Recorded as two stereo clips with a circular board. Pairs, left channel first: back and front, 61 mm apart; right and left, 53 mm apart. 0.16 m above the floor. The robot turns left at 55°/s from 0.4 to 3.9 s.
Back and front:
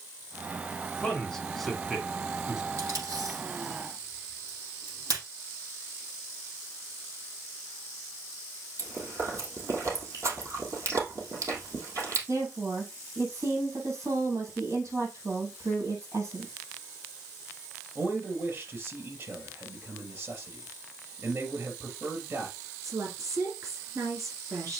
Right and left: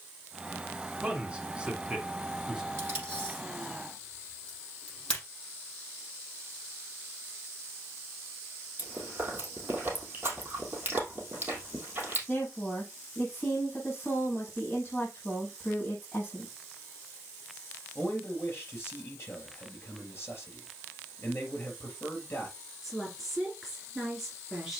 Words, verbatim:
Buns, said Pip. Therefore, it seems that the soul must be intellectual through its essence. Only the wish to see each other had become a necessity, and they would have preferred death. Slept six nice, fresh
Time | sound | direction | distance
1.0 | a man speaking | 130° left | 1.1 m
2.8 | tape being pulled | 45° left | 5.5 m
8.8 | chewing | 35° left | 3 m
12.3 | a woman speaking | 35° right | 5.5 m
17.9 | a man speaking | 45° right | 3.5 m
22.8 | a woman speaking | 5° left | 2.5 m